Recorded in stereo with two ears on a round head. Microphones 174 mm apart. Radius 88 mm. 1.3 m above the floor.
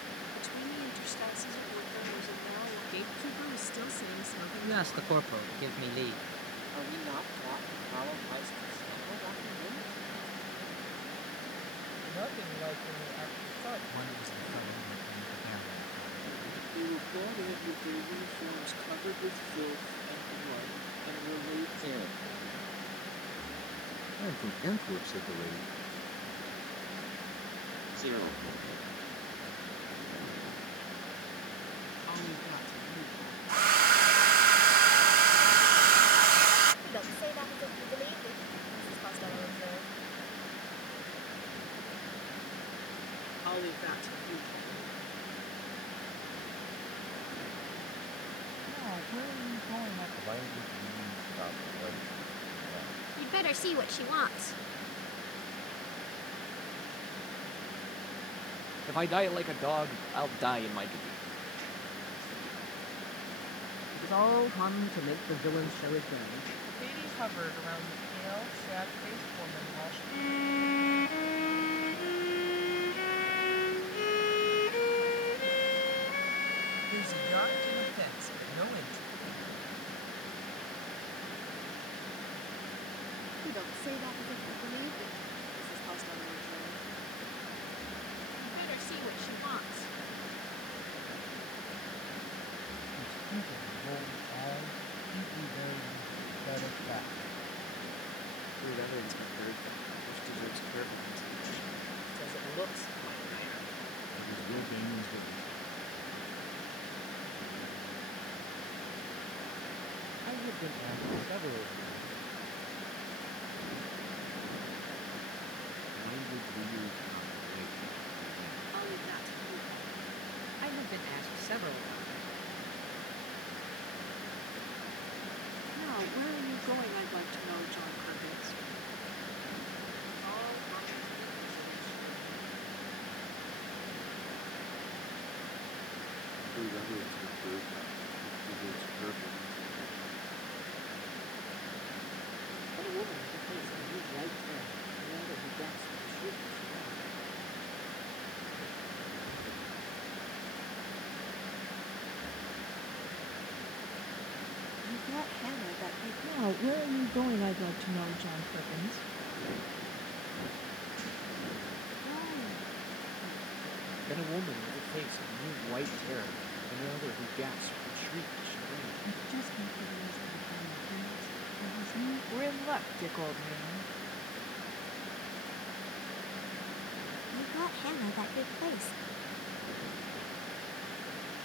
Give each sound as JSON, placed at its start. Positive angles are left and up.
{"t": 0.3, "sound": "a woman speaking", "side_deg": 85}
{"t": 2.9, "sound": "a woman speaking", "side_deg": 60}
{"t": 4.6, "sound": "a man speaking", "side_deg": -60}
{"t": 6.7, "sound": "a man speaking", "side_deg": -25}
{"t": 12.1, "sound": "a woman speaking", "side_deg": -10}
{"t": 13.9, "sound": "a man speaking", "side_deg": 70}
{"t": 16.7, "sound": "a woman speaking", "side_deg": -45}
{"t": 21.8, "sound": "a man speaking", "side_deg": -30}
{"t": 24.2, "sound": "a man speaking", "side_deg": 20}
{"t": 27.9, "sound": "a man speaking", "side_deg": -85}
{"t": 32.1, "sound": "a woman speaking", "side_deg": 30}
{"t": 33.5, "sound": "a hair dryer", "side_deg": -45}
{"t": 36.8, "sound": "a woman speaking", "side_deg": 10}
{"t": 43.5, "sound": "a woman speaking", "side_deg": 50}
{"t": 48.7, "sound": "a woman speaking", "side_deg": -20}
{"t": 50.2, "sound": "a man speaking", "side_deg": -20}
{"t": 53.2, "sound": "a woman speaking", "side_deg": 75}
{"t": 58.9, "sound": "a man speaking", "side_deg": 0}
{"t": 64.0, "sound": "a woman speaking", "side_deg": 70}
{"t": 66.8, "sound": "a woman speaking", "side_deg": -5}
{"t": 70.1, "sound": "a violin", "side_deg": 40}
{"t": 76.9, "sound": "a woman speaking", "side_deg": -70}
{"t": 83.4, "sound": "a woman speaking", "side_deg": -15}
{"t": 88.4, "sound": "a woman speaking", "side_deg": 65}
{"t": 93.0, "sound": "a man speaking", "side_deg": 25}
{"t": 98.6, "sound": "a man speaking", "side_deg": 60}
{"t": 102.2, "sound": "a man speaking", "side_deg": 10}
{"t": 104.2, "sound": "a man speaking", "side_deg": 75}
{"t": 110.3, "sound": "a man speaking", "side_deg": -35}
{"t": 116.0, "sound": "a man speaking", "side_deg": -40}
{"t": 118.7, "sound": "a woman speaking", "side_deg": -50}
{"t": 120.6, "sound": "a man speaking", "side_deg": -50}
{"t": 125.8, "sound": "a woman speaking", "side_deg": -80}
{"t": 130.1, "sound": "a woman speaking", "side_deg": -80}
{"t": 136.6, "sound": "a man speaking", "side_deg": -10}
{"t": 142.8, "sound": "a man speaking", "side_deg": -10}
{"t": 149.3, "sound": "an explosion", "side_deg": -65}
{"t": 154.8, "sound": "a woman speaking", "side_deg": 0}
{"t": 156.2, "sound": "a woman speaking", "side_deg": -30}
{"t": 162.1, "sound": "a woman speaking", "side_deg": 70}
{"t": 164.1, "sound": "a man speaking", "side_deg": -10}
{"t": 169.0, "sound": "a woman speaking", "side_deg": 40}
{"t": 172.3, "sound": "a woman speaking", "side_deg": -5}
{"t": 177.3, "sound": "a woman speaking", "side_deg": 80}